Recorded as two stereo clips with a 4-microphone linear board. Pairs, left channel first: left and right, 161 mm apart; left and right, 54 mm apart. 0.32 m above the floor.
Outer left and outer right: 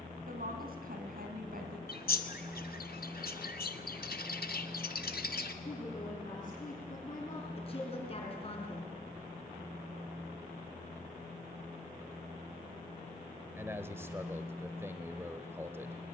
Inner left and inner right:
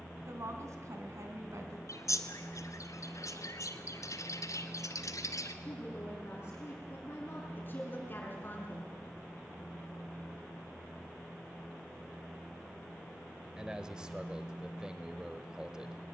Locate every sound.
0.3 s a woman speaking: 60° right (ahead or behind), 3 m
1.9 s a bird: 70° left (ahead or behind), 1.1 m
5.7 s a woman speaking: 35° left (ahead or behind), 4.5 m
7.6 s a woman speaking: 35° left (ahead or behind), 4.5 m
13.6 s a man speaking: 15° right (ahead or behind), 1.1 m